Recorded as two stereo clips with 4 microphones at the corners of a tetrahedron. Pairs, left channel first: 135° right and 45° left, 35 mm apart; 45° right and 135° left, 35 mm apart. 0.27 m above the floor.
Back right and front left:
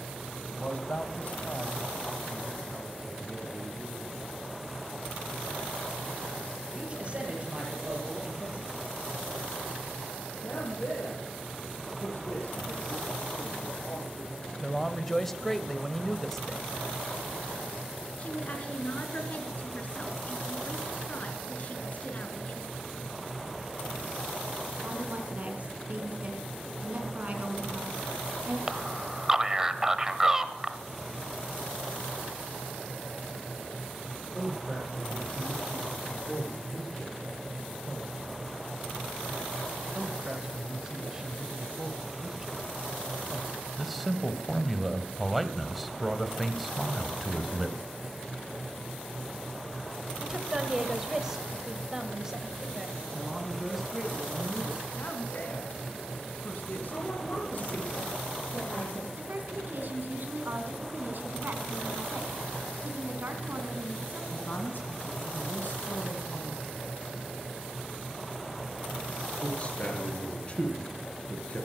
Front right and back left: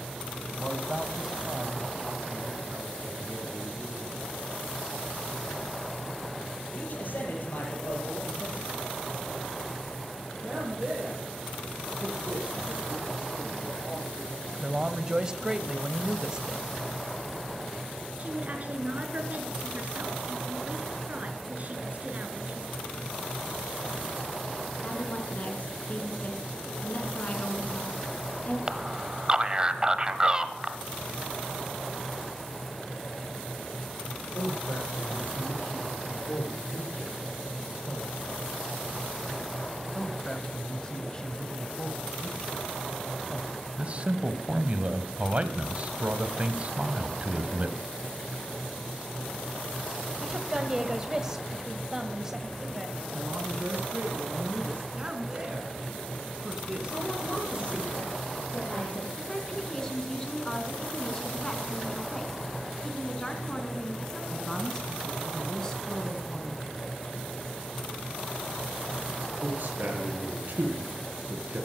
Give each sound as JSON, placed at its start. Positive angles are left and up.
{"t": 0.5, "sound": "a man speaking", "azimuth_deg": -105, "distance_m": 2.0}
{"t": 6.7, "sound": "a man speaking", "azimuth_deg": -10, "distance_m": 7.0}
{"t": 10.4, "sound": "a man speaking", "azimuth_deg": -155, "distance_m": 6.5}
{"t": 14.6, "sound": "a man speaking", "azimuth_deg": 155, "distance_m": 1.1}
{"t": 18.2, "sound": "a woman speaking", "azimuth_deg": 180, "distance_m": 3.5}
{"t": 24.8, "sound": "a woman speaking", "azimuth_deg": 0, "distance_m": 4.0}
{"t": 28.7, "sound": "a man speaking", "azimuth_deg": 105, "distance_m": 1.0}
{"t": 34.3, "sound": "a man speaking", "azimuth_deg": -50, "distance_m": 8.5}
{"t": 39.9, "sound": "a man speaking", "azimuth_deg": -5, "distance_m": 1.2}
{"t": 43.8, "sound": "a man speaking", "azimuth_deg": 135, "distance_m": 1.4}
{"t": 50.2, "sound": "a woman speaking", "azimuth_deg": 95, "distance_m": 1.4}
{"t": 53.1, "sound": "a man speaking", "azimuth_deg": 130, "distance_m": 2.5}
{"t": 55.0, "sound": "a man speaking", "azimuth_deg": -165, "distance_m": 2.5}
{"t": 56.9, "sound": "a woman speaking", "azimuth_deg": -100, "distance_m": 7.0}
{"t": 59.2, "sound": "a woman speaking", "azimuth_deg": 25, "distance_m": 3.0}
{"t": 64.3, "sound": "a woman speaking", "azimuth_deg": -115, "distance_m": 2.0}
{"t": 69.4, "sound": "a man speaking", "azimuth_deg": 170, "distance_m": 5.5}